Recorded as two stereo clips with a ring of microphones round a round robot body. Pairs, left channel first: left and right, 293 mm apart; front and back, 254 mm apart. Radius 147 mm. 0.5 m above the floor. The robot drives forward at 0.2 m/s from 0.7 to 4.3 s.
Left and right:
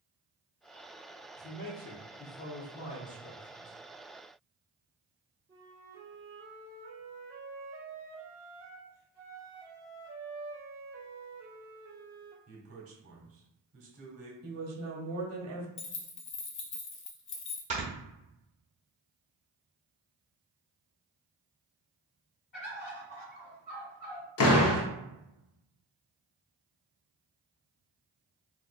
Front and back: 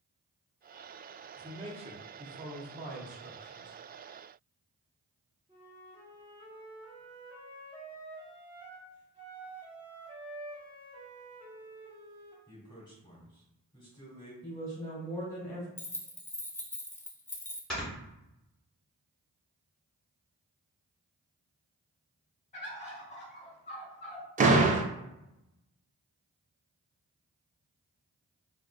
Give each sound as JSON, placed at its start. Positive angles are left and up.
{"t": 1.4, "sound": "a man speaking", "azimuth_deg": 115, "distance_m": 0.8}
{"t": 5.5, "sound": "a flute", "azimuth_deg": -150, "distance_m": 1.0}
{"t": 12.5, "sound": "a man speaking", "azimuth_deg": -70, "distance_m": 1.2}
{"t": 14.4, "sound": "a woman speaking", "azimuth_deg": -75, "distance_m": 1.0}
{"t": 15.8, "sound": "keys jangling", "azimuth_deg": 75, "distance_m": 0.5}
{"t": 17.7, "sound": "snoring", "azimuth_deg": -85, "distance_m": 1.2}
{"t": 22.5, "sound": "a bird", "azimuth_deg": 50, "distance_m": 1.8}
{"t": 24.4, "sound": "a door slam", "azimuth_deg": 120, "distance_m": 0.6}